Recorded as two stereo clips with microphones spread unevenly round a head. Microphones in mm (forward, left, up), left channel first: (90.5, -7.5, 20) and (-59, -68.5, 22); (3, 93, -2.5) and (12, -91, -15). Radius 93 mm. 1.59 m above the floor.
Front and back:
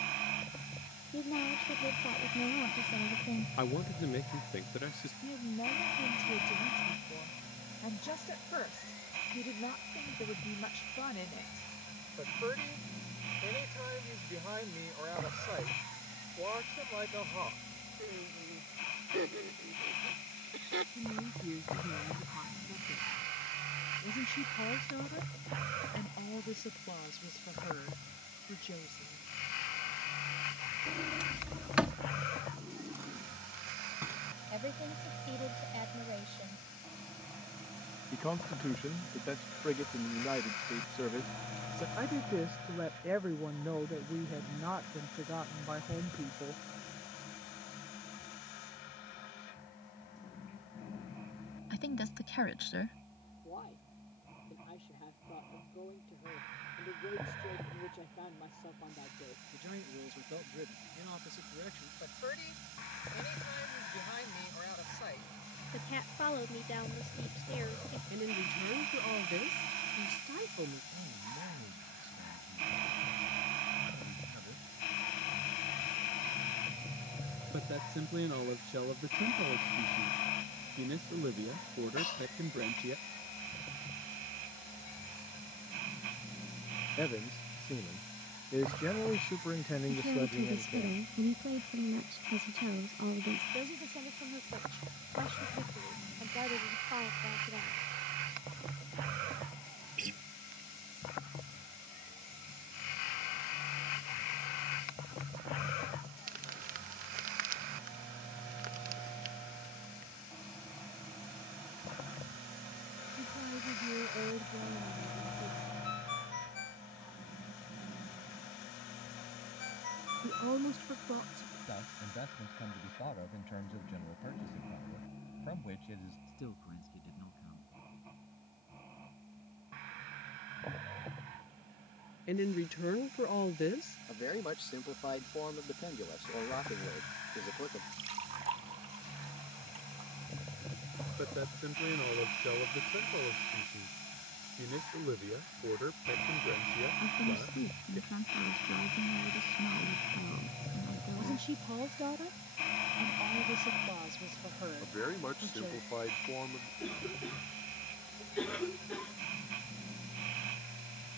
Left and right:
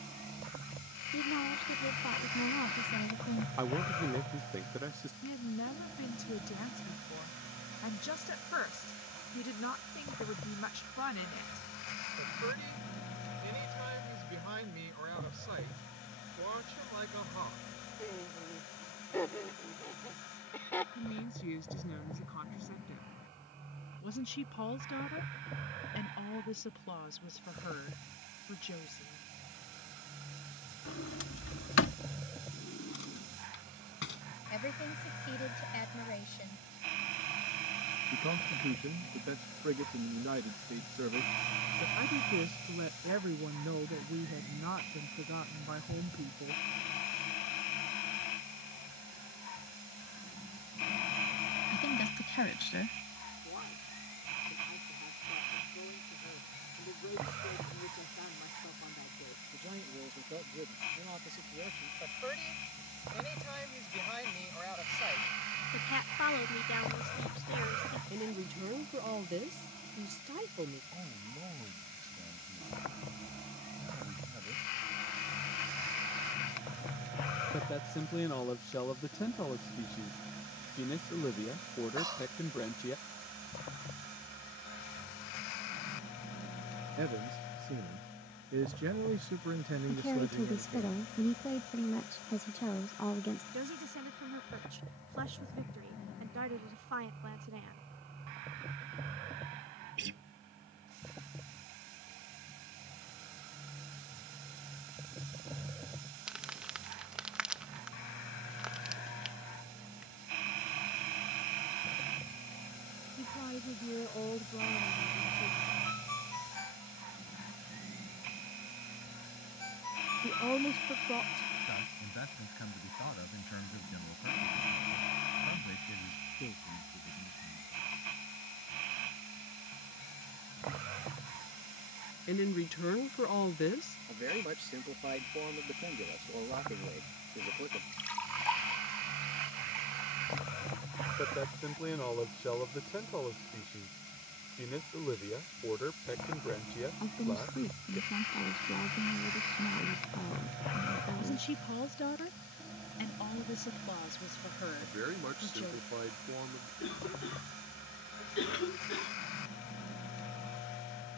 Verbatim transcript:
Dit nummer skal ikke være et nummer for Cyberpunk. I wanted to make them think that our sister... We have never been to a dance before, and just at first, we did not think there would be much fun in it. But Birdie, anytime he's behind me or out of sight, watch him like a hawk. Hermione's used his name as a proxy secret. Wasn't she Paul's daughter? And all this applause was for her, for Josie. Everything succeeded to admiration. The Constitution, the best frigate in the United States service. So I did this to let everyone know that we had not been forgotten by home people. I think that's the character. Why? I can also have thought of going to her and the road stroke in which I found myself on that day. The giant rolls were felt driven in opposite directions. But Birdie, anytime he's behind me or out of sight. The cat followed me down the steep stairs. And in return for all this, he stifled me. Oh no, Stanton. Now we have it. But that's simply an olive shell of the tenth olive species. Genus Olivia, order Tectembranchia. Evans, seaman, is generally superintending the sledging and fiddle, and he played pretty much as he chose, all against. Josie descended from her perch, flushed with victory, and darted a defiant glance at Anne. He plied her dear old Browning needle to her. He almost forgot to... Thus, investments come to be thought of in terms of general purposes, however, from which it is still permissible to drop money. And in return for all this? A very much simplified form of the pendulous, or rocking wave, is applicable. But that's simply an olive shell of the tenth olive species. Genus Olivia, order Tectembranchia. I've been asleep, and since I was driving over the snow with bells, and my bells... Wasn't she Paul's daughter? And all this applause was for her. A very much simplified form of...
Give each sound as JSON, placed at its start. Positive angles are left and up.
{"t": 1.1, "sound": "a woman speaking", "azimuth_deg": 85}
{"t": 3.6, "sound": "a man speaking", "azimuth_deg": -10}
{"t": 5.2, "sound": "a woman speaking", "azimuth_deg": 85}
{"t": 12.2, "sound": "a woman speaking", "azimuth_deg": -85}
{"t": 18.0, "sound": "laughter", "azimuth_deg": 170}
{"t": 20.9, "sound": "a woman speaking", "azimuth_deg": 120}
{"t": 24.0, "sound": "a woman speaking", "azimuth_deg": 65}
{"t": 30.9, "sound": "a sliding door", "azimuth_deg": 115}
{"t": 32.5, "sound": "a drawer", "azimuth_deg": 125}
{"t": 34.5, "sound": "a woman speaking", "azimuth_deg": 140}
{"t": 38.1, "sound": "a man speaking", "azimuth_deg": -65}
{"t": 42.0, "sound": "a woman speaking", "azimuth_deg": -80}
{"t": 45.9, "sound": "an explosion", "azimuth_deg": 155}
{"t": 51.7, "sound": "a woman speaking", "azimuth_deg": 60}
{"t": 53.4, "sound": "a man speaking", "azimuth_deg": 85}
{"t": 59.5, "sound": "a man speaking", "azimuth_deg": -150}
{"t": 62.0, "sound": "a woman speaking", "azimuth_deg": 0}
{"t": 65.7, "sound": "a woman speaking", "azimuth_deg": 75}
{"t": 68.1, "sound": "a woman speaking", "azimuth_deg": -145}
{"t": 70.9, "sound": "a man speaking", "azimuth_deg": -160}
{"t": 77.5, "sound": "a man speaking", "azimuth_deg": 165}
{"t": 82.0, "sound": "breathing", "azimuth_deg": -15}
{"t": 87.0, "sound": "a man speaking", "azimuth_deg": -60}
{"t": 89.9, "sound": "a woman speaking", "azimuth_deg": 165}
{"t": 93.5, "sound": "a woman speaking", "azimuth_deg": -100}
{"t": 100.0, "sound": "a guitar", "azimuth_deg": -120}
{"t": 106.3, "sound": "crumpling", "azimuth_deg": -175}
{"t": 113.2, "sound": "a woman speaking", "azimuth_deg": 160}
{"t": 115.8, "sound": "a ringtone", "azimuth_deg": 20}
{"t": 120.2, "sound": "a woman speaking", "azimuth_deg": 180}
{"t": 121.7, "sound": "a man speaking", "azimuth_deg": 80}
{"t": 126.3, "sound": "a man speaking", "azimuth_deg": 40}
{"t": 132.3, "sound": "a woman speaking", "azimuth_deg": 70}
{"t": 134.1, "sound": "a man speaking", "azimuth_deg": -40}
{"t": 137.9, "sound": "a splash", "azimuth_deg": 165}
{"t": 141.2, "sound": "a man speaking", "azimuth_deg": 175}
{"t": 147.0, "sound": "a woman speaking", "azimuth_deg": 30}
{"t": 151.1, "sound": "a woman speaking", "azimuth_deg": 135}
{"t": 154.8, "sound": "a man speaking", "azimuth_deg": -55}
{"t": 156.8, "sound": "a cough", "azimuth_deg": 105}